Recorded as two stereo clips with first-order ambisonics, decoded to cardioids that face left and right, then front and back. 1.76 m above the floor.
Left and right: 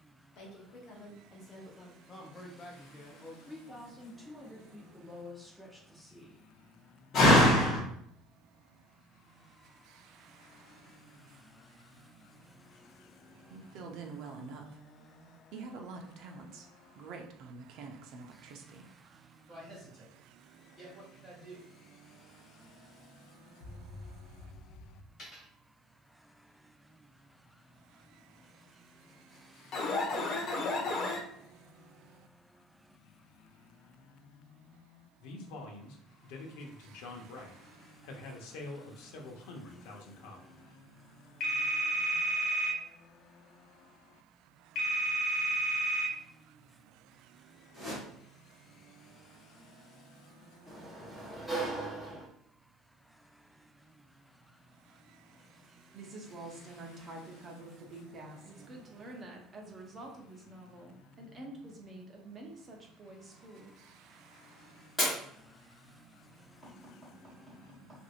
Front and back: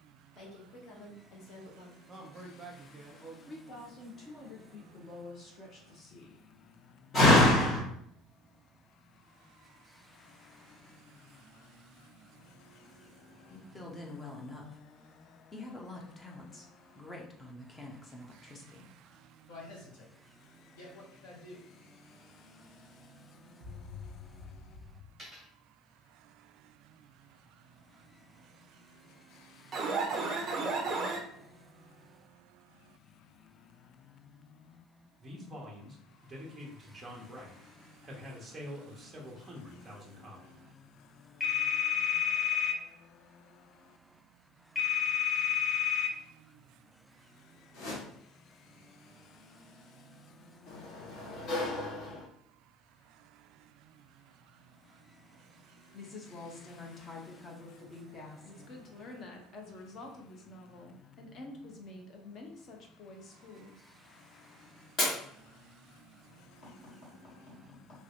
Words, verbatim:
Thank you. We got it and send it on. Oh, bring it back again. Well, three thousand two hundred feet below us stretched the sea. Filled in well enough. He had a lot of talents, great on mechanics and electricity. Do I hesitate? Yeah, what could I do? These volumes, dedicated to John Bright, have had a sale of several hundred thousand copies. Missus Ralston untied the cover of the big basket. It's good to learn that, as a result of this novel, an end was made of many such boys' schools.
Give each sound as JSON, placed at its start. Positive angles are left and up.
{"t": 0.3, "sound": "a woman speaking", "azimuth_deg": 65, "distance_m": 1.2}
{"t": 2.1, "sound": "a man speaking", "azimuth_deg": 135, "distance_m": 0.6}
{"t": 3.5, "sound": "a woman speaking", "azimuth_deg": 10, "distance_m": 0.7}
{"t": 7.1, "sound": "a door slam", "azimuth_deg": 55, "distance_m": 1.2}
{"t": 13.5, "sound": "a woman speaking", "azimuth_deg": -75, "distance_m": 0.5}
{"t": 19.5, "sound": "a man speaking", "azimuth_deg": -10, "distance_m": 1.6}
{"t": 23.6, "sound": "an explosion", "azimuth_deg": 125, "distance_m": 0.7}
{"t": 25.2, "sound": "a dropped coin", "azimuth_deg": 95, "distance_m": 1.9}
{"t": 29.7, "sound": "an alarm", "azimuth_deg": 125, "distance_m": 0.5}
{"t": 35.2, "sound": "a man speaking", "azimuth_deg": 105, "distance_m": 0.7}
{"t": 41.4, "sound": "a phone ringing", "azimuth_deg": 90, "distance_m": 0.8}
{"t": 47.7, "sound": "a whoosh", "azimuth_deg": 0, "distance_m": 1.8}
{"t": 50.7, "sound": "a sliding door", "azimuth_deg": -5, "distance_m": 0.8}
{"t": 55.9, "sound": "a woman speaking", "azimuth_deg": -45, "distance_m": 0.6}
{"t": 58.5, "sound": "a woman speaking", "azimuth_deg": -30, "distance_m": 0.6}
{"t": 65.0, "sound": "breaking glass", "azimuth_deg": 25, "distance_m": 1.8}
{"t": 66.6, "sound": "tapping", "azimuth_deg": 0, "distance_m": 1.7}